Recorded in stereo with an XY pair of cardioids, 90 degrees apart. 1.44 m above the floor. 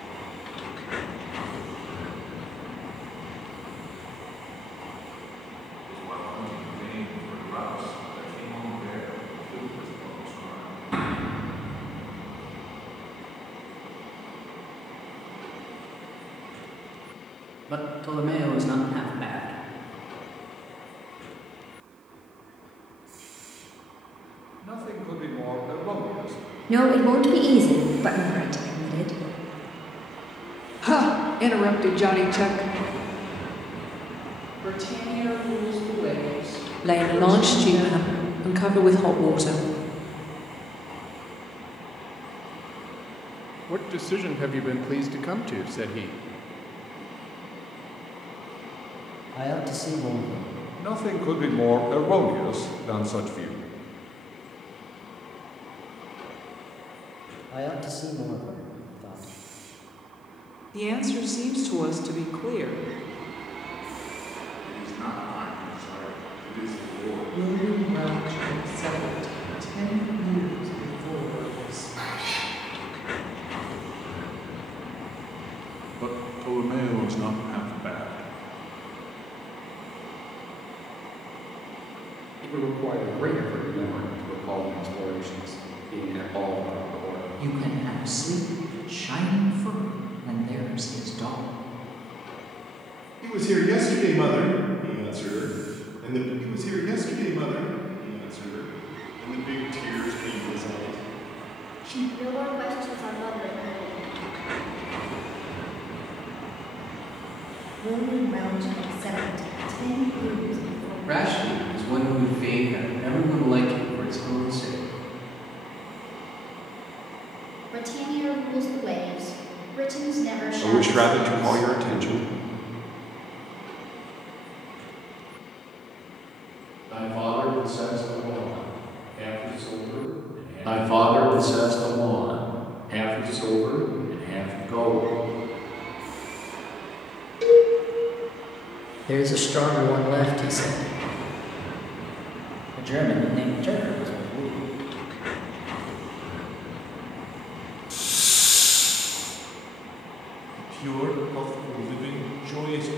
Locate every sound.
5.9 s a man speaking: 45° right, 2 m
10.9 s an explosion: 25° right, 1.8 m
17.7 s a man speaking: 45° right, 1.5 m
24.6 s a man speaking: 50° right, 1.4 m
26.7 s a woman speaking: 55° right, 1.1 m
30.8 s a woman speaking: 20° left, 0.9 m
34.6 s a woman speaking: 40° right, 1.5 m
36.8 s a woman speaking: 30° left, 0.9 m
43.7 s a man speaking: straight ahead, 0.5 m
49.3 s a man speaking: 30° left, 1.1 m
50.8 s a man speaking: 50° left, 0.7 m
57.5 s a man speaking: 40° left, 1.1 m
60.7 s a woman speaking: 10° left, 1.0 m
64.7 s a man speaking: 50° right, 2.5 m
67.3 s a woman speaking: 65° right, 1.4 m
72.0 s a cat meowing: 65° right, 1.9 m
76.0 s a man speaking: 50° right, 0.9 m
82.4 s a man speaking: 40° right, 1.7 m
87.4 s a woman speaking: 60° right, 1.4 m
93.2 s a man speaking: 30° right, 1.6 m
96.4 s a man speaking: 60° right, 2.0 m
102.1 s a woman speaking: 25° right, 1.4 m
107.8 s a woman speaking: 65° right, 1.9 m
111.1 s a man speaking: 55° right, 2 m
117.7 s a woman speaking: 60° right, 1.7 m
120.6 s a man speaking: 50° right, 1.0 m
126.9 s a man speaking: 50° right, 2.5 m
130.7 s a man speaking: 30° right, 2 m
137.4 s a cowbell: 25° right, 1.7 m
139.1 s a man speaking: 40° left, 1.0 m
142.8 s a man speaking: 25° right, 1.6 m
147.9 s a hiss: 60° left, 1.0 m
150.6 s a man speaking: 10° right, 1.4 m